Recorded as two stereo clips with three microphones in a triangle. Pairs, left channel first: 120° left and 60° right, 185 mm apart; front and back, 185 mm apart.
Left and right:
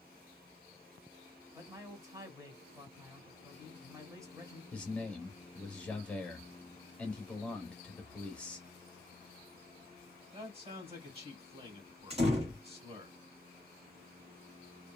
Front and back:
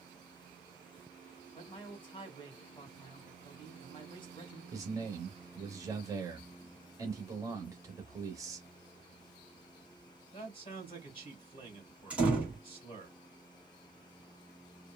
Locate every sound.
1.5 s a man speaking: 15° right, 1.2 m
4.7 s a man speaking: 170° right, 1.0 m
10.3 s a man speaking: 35° right, 1.9 m
12.1 s a door slam: 100° right, 1.5 m